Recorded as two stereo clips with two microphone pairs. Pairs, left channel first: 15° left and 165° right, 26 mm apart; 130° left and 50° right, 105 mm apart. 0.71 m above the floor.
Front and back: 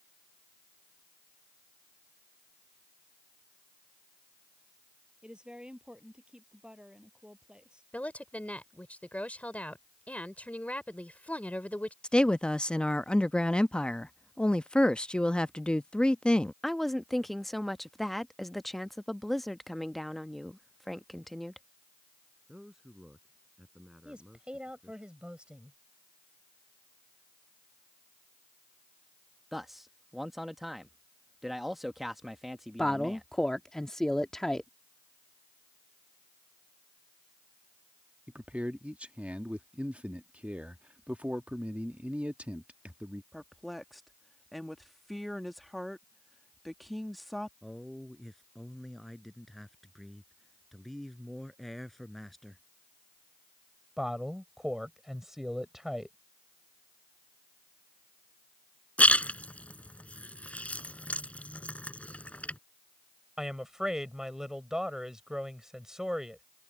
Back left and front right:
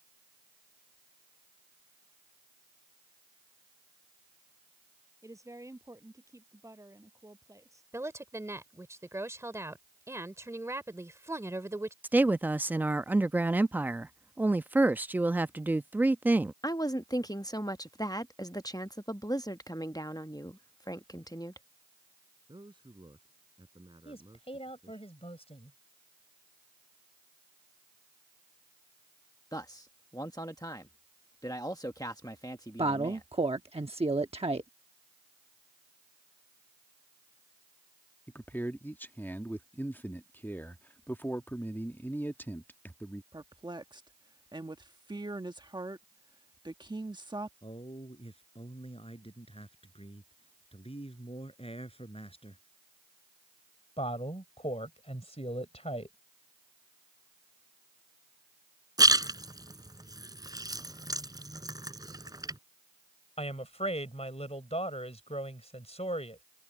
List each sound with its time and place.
5.2 s a woman speaking: 110° right
7.9 s a woman speaking: 10° left
12.0 s a woman speaking: 10° left
16.6 s a woman speaking: 100° left
22.5 s a man speaking: 95° right
24.1 s a woman speaking: 150° left
29.5 s a man speaking: 120° left
32.8 s a woman speaking: 50° right
38.3 s a man speaking: 160° right
43.3 s a woman speaking: 75° right
47.6 s a man speaking: 105° left
54.0 s a woman speaking: 120° left
59.0 s a splash: straight ahead
63.4 s a woman speaking: 130° left